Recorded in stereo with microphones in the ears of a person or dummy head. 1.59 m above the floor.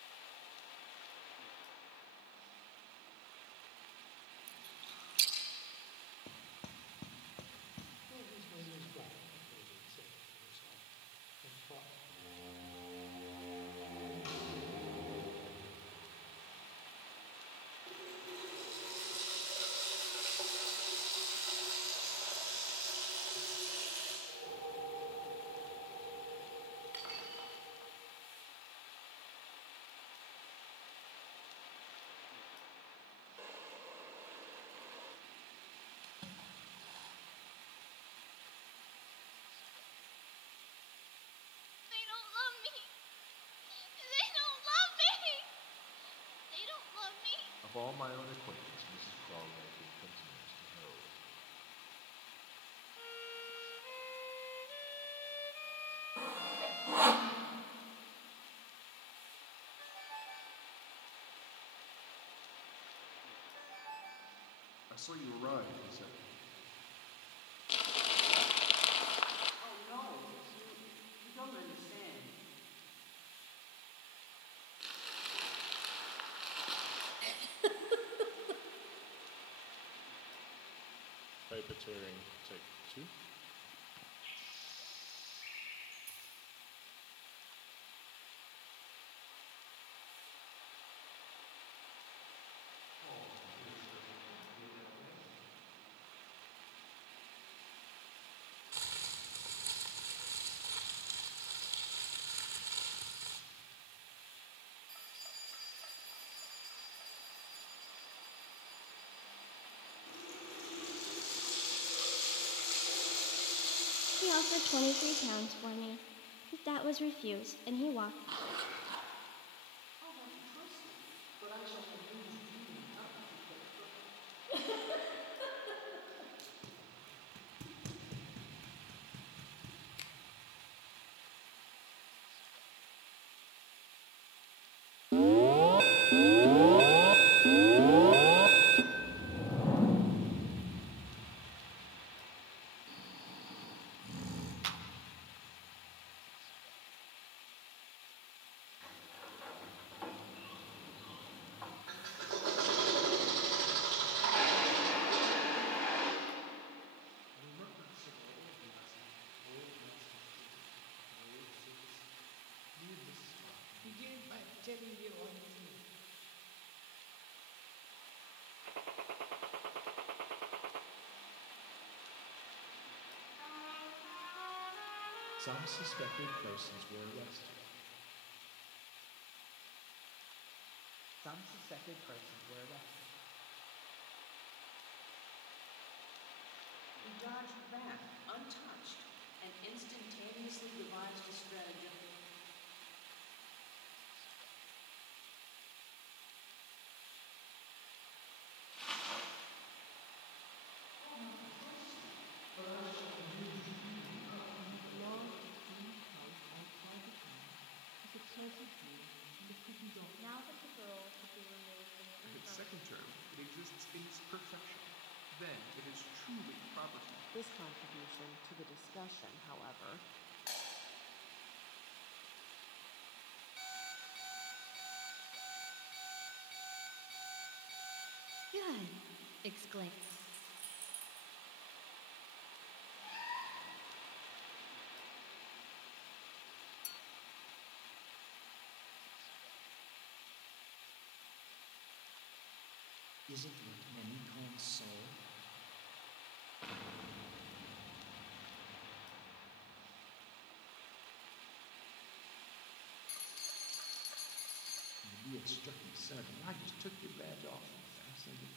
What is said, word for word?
Of all my own acquaintance, Missus Crawley continues to know. I saw you arrive, he said. Oh no, you, you don't understand. Paper tearing, take two. He offered twenty-three pounds for me. That was refused, and he walked. Oh, my Christy, but I shall have used you nothing. Telling you one thing. Some suspected persons were arrested. Some suspected persons were arrested. He dodged back, untouched, and instantaneously devised a stratagem. Now that the girl could be removed from the its second term, it exists in its perfection. Then it is truly property. This contribution to the discussion, however, good, exclaimed. Is it what many call soul? You had struck me suddenly. I just took your badge off and fastened it.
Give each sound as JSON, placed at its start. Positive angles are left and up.
{"t": 4.5, "sound": "chewing", "side_deg": -60, "distance_m": 7.0}
{"t": 6.3, "sound": "knocking", "side_deg": 30, "distance_m": 0.8}
{"t": 8.1, "sound": "a man speaking", "side_deg": 30, "distance_m": 3.5}
{"t": 12.1, "sound": "singing", "side_deg": 25, "distance_m": 8.5}
{"t": 14.2, "sound": "a snare drum", "side_deg": 65, "distance_m": 6.0}
{"t": 17.9, "sound": "a running tap", "side_deg": -15, "distance_m": 4.5}
{"t": 24.3, "sound": "a whoosh", "side_deg": -65, "distance_m": 3.5}
{"t": 26.9, "sound": "dishes clattering", "side_deg": -15, "distance_m": 2.5}
{"t": 33.4, "sound": "a drawer", "side_deg": -15, "distance_m": 1.8}
{"t": 36.0, "sound": "a splash", "side_deg": -25, "distance_m": 2.5}
{"t": 41.9, "sound": "crying", "side_deg": 5, "distance_m": 0.6}
{"t": 47.6, "sound": "a man speaking", "side_deg": 10, "distance_m": 1.3}
{"t": 53.0, "sound": "a violin", "side_deg": 15, "distance_m": 1.3}
{"t": 56.2, "sound": "sawing", "side_deg": -10, "distance_m": 1.3}
{"t": 59.8, "sound": "a ringtone", "side_deg": -15, "distance_m": 1.7}
{"t": 64.9, "sound": "a man speaking", "side_deg": 80, "distance_m": 2.5}
{"t": 67.7, "sound": "crumpling", "side_deg": 35, "distance_m": 1.4}
{"t": 69.6, "sound": "a woman speaking", "side_deg": 15, "distance_m": 4.0}
{"t": 74.8, "sound": "crumpling", "side_deg": 0, "distance_m": 5.0}
{"t": 77.2, "sound": "a giggle", "side_deg": -40, "distance_m": 1.3}
{"t": 81.5, "sound": "tearing paper", "side_deg": 5, "distance_m": 0.9}
{"t": 84.2, "sound": "a bird", "side_deg": 70, "distance_m": 6.5}
{"t": 86.1, "sound": "a dropped coin", "side_deg": -50, "distance_m": 5.0}
{"t": 93.0, "sound": "a man speaking", "side_deg": 55, "distance_m": 6.0}
{"t": 98.7, "sound": "crumpling", "side_deg": -15, "distance_m": 1.7}
{"t": 104.9, "sound": "keys jangling", "side_deg": 0, "distance_m": 6.0}
{"t": 110.1, "sound": "a running tap", "side_deg": 75, "distance_m": 9.0}
{"t": 114.2, "sound": "a woman speaking", "side_deg": 35, "distance_m": 0.6}
{"t": 118.2, "sound": "a zipper", "side_deg": -20, "distance_m": 4.0}
{"t": 120.0, "sound": "a woman speaking", "side_deg": -25, "distance_m": 5.0}
{"t": 124.5, "sound": "a giggle", "side_deg": 15, "distance_m": 7.5}
{"t": 126.4, "sound": "tape being pulled", "side_deg": -55, "distance_m": 2.5}
{"t": 130.0, "sound": "a finger snap", "side_deg": 30, "distance_m": 0.8}
{"t": 135.1, "sound": "an alarm", "side_deg": -40, "distance_m": 0.8}
{"t": 138.9, "sound": "a whoosh", "side_deg": 20, "distance_m": 2.0}
{"t": 142.9, "sound": "snoring", "side_deg": -50, "distance_m": 3.5}
{"t": 144.6, "sound": "a clap", "side_deg": -70, "distance_m": 1.5}
{"t": 148.8, "sound": "a sliding door", "side_deg": 0, "distance_m": 1.3}
{"t": 151.9, "sound": "a drill", "side_deg": -55, "distance_m": 1.6}
{"t": 154.3, "sound": "a drawer", "side_deg": 10, "distance_m": 3.5}
{"t": 157.3, "sound": "a man speaking", "side_deg": -80, "distance_m": 2.0}
{"t": 163.8, "sound": "a man speaking", "side_deg": -60, "distance_m": 2.0}
{"t": 168.7, "sound": "a gunshot", "side_deg": -50, "distance_m": 0.7}
{"t": 173.4, "sound": "a trumpet", "side_deg": 10, "distance_m": 5.5}
{"t": 175.4, "sound": "a man speaking", "side_deg": -45, "distance_m": 1.5}
{"t": 181.2, "sound": "a man speaking", "side_deg": -10, "distance_m": 1.3}
{"t": 187.0, "sound": "a woman speaking", "side_deg": 70, "distance_m": 3.5}
{"t": 198.7, "sound": "crumpling", "side_deg": 0, "distance_m": 2.5}
{"t": 201.0, "sound": "a woman speaking", "side_deg": 65, "distance_m": 9.5}
{"t": 204.6, "sound": "a woman speaking", "side_deg": -80, "distance_m": 1.7}
{"t": 210.2, "sound": "a woman speaking", "side_deg": -20, "distance_m": 2.5}
{"t": 212.2, "sound": "a man speaking", "side_deg": -55, "distance_m": 1.5}
{"t": 217.3, "sound": "a woman speaking", "side_deg": 15, "distance_m": 0.9}
{"t": 220.5, "sound": "breaking glass", "side_deg": 80, "distance_m": 8.0}
{"t": 223.6, "sound": "an alarm clock", "side_deg": -5, "distance_m": 6.0}
{"t": 228.5, "sound": "a woman speaking", "side_deg": -60, "distance_m": 0.9}
{"t": 230.0, "sound": "keys jangling", "side_deg": -10, "distance_m": 6.0}
{"t": 233.0, "sound": "a cat meowing", "side_deg": 25, "distance_m": 3.5}
{"t": 236.8, "sound": "a clink", "side_deg": 50, "distance_m": 0.7}
{"t": 243.3, "sound": "a man speaking", "side_deg": -55, "distance_m": 1.9}
{"t": 246.6, "sound": "an explosion", "side_deg": 0, "distance_m": 1.7}
{"t": 253.1, "sound": "keys jangling", "side_deg": 75, "distance_m": 2.5}
{"t": 255.0, "sound": "a man speaking", "side_deg": 20, "distance_m": 2.0}